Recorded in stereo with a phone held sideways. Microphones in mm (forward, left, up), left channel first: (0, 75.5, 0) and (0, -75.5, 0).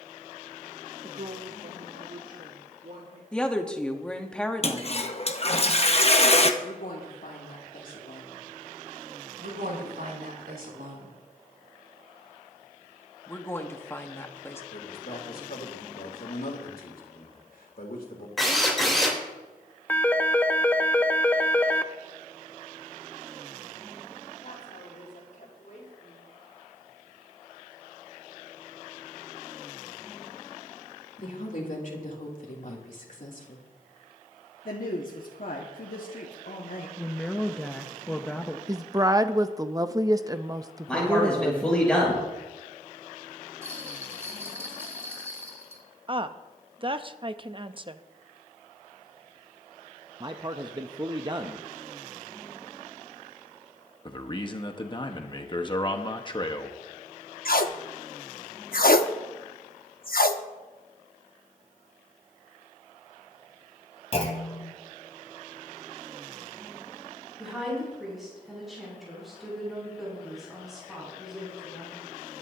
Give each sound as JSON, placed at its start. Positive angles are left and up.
{"t": 1.0, "sound": "a woman speaking", "side_deg": -50, "distance_m": 0.7}
{"t": 3.3, "sound": "a woman speaking", "side_deg": 5, "distance_m": 1.2}
{"t": 4.6, "sound": "a toilet flushing", "side_deg": 45, "distance_m": 0.9}
{"t": 6.6, "sound": "a woman speaking", "side_deg": 70, "distance_m": 2.0}
{"t": 9.4, "sound": "a woman speaking", "side_deg": -80, "distance_m": 7.0}
{"t": 13.3, "sound": "a woman speaking", "side_deg": 15, "distance_m": 1.3}
{"t": 14.7, "sound": "a man speaking", "side_deg": 70, "distance_m": 3.0}
{"t": 18.4, "sound": "a drill", "side_deg": 0, "distance_m": 3.5}
{"t": 19.9, "sound": "a phone ringing", "side_deg": 10, "distance_m": 0.5}
{"t": 24.4, "sound": "a woman speaking", "side_deg": 55, "distance_m": 4.5}
{"t": 31.2, "sound": "a woman speaking", "side_deg": 60, "distance_m": 2.5}
{"t": 34.6, "sound": "a woman speaking", "side_deg": 70, "distance_m": 1.5}
{"t": 37.0, "sound": "a woman speaking", "side_deg": 5, "distance_m": 0.7}
{"t": 38.7, "sound": "a woman speaking", "side_deg": -25, "distance_m": 0.6}
{"t": 40.9, "sound": "a man speaking", "side_deg": 5, "distance_m": 6.5}
{"t": 43.6, "sound": "a bell", "side_deg": -15, "distance_m": 1.6}
{"t": 46.1, "sound": "a woman speaking", "side_deg": -35, "distance_m": 0.7}
{"t": 50.2, "sound": "a man speaking", "side_deg": -30, "distance_m": 0.6}
{"t": 54.0, "sound": "a man speaking", "side_deg": 30, "distance_m": 1.2}
{"t": 57.5, "sound": "tape being pulled", "side_deg": 75, "distance_m": 0.7}
{"t": 64.1, "sound": "a clunk", "side_deg": 45, "distance_m": 1.9}
{"t": 67.4, "sound": "a woman speaking", "side_deg": 0, "distance_m": 7.0}